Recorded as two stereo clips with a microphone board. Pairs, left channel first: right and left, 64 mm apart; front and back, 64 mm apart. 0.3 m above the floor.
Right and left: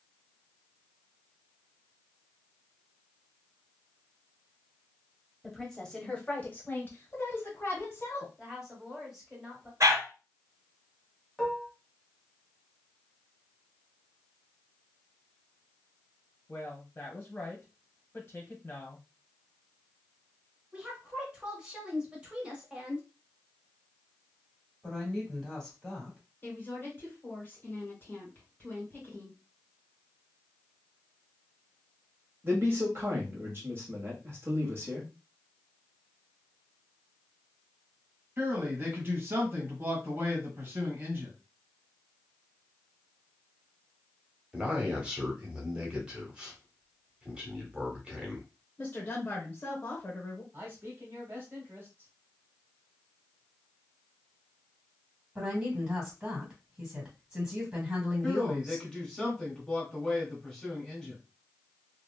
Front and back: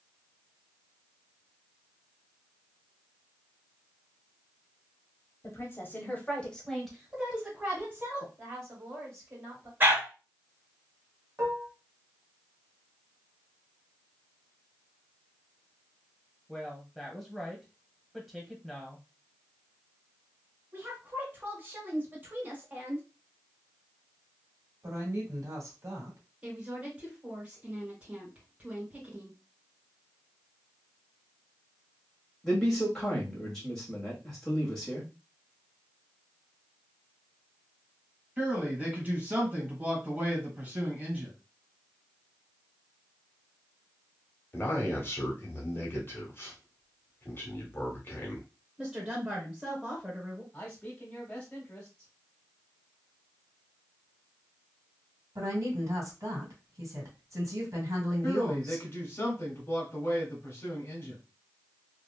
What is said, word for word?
The princess, in her fright, exclaimed, "But that is the crab himself!" The House of Lords could not but Well, that was right, but take it now. We have quite twelve shillings between us, and... But I needn't ask that. They resorted to force in an attempt to end picketing. Then be so kind, urged Miss Manette, as to leave us here. Surely they could do something to block the way of the pursuing engine. And I answer in the negative, continued Barbicane. Mister Dunbar himself offered a reward. I speak in your best interests. But I needn't ask that, he said, since you've been handling the oars. Surely they could do something to block the way of the pursuing engine.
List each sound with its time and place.
5.4 s a woman speaking: 5° right, 1.1 m; by 8.3 s 125° right, 1.4 m
8.4 s a woman speaking: 165° left, 1.9 m
9.8 s a dog barking: 125° left, 1.1 m
11.4 s dishes clattering: straight behind, 1.1 m
16.5 s a woman speaking: 95° right, 1.1 m
20.7 s a woman speaking: 150° left, 1.1 m
24.8 s a woman speaking: 165° right, 1.6 m
26.4 s a woman speaking: 125° right, 1.8 m
32.4 s a man speaking: 80° left, 1.1 m
38.4 s a man speaking: 125° left, 1.6 m
44.5 s a man speaking: 25° left, 1.1 m
48.8 s a woman speaking: 120° right, 0.9 m
50.5 s a man speaking: 65° left, 1.4 m
55.4 s a woman speaking: 170° left, 2 m
58.2 s a man speaking: 25° right, 1.1 m